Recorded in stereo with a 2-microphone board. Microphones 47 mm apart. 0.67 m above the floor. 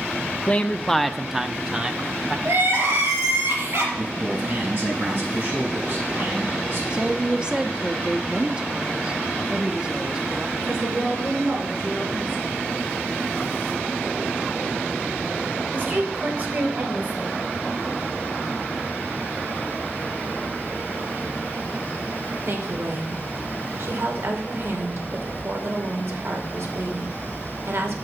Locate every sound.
0.5 s a man speaking: 30° left (ahead or behind), 0.5 m; by 2.4 s 20° right (ahead or behind), 1.5 m
2.5 s crying: 85° right, 4.5 m
3.9 s a man speaking: 50° right (ahead or behind), 5.5 m
6.9 s a woman speaking: 20° right (ahead or behind), 0.8 m
10.6 s a woman speaking: 50° right (ahead or behind), 7 m
15.7 s a woman speaking: 40° right (ahead or behind), 3 m
22.5 s a woman speaking: 65° right (ahead or behind), 2.5 m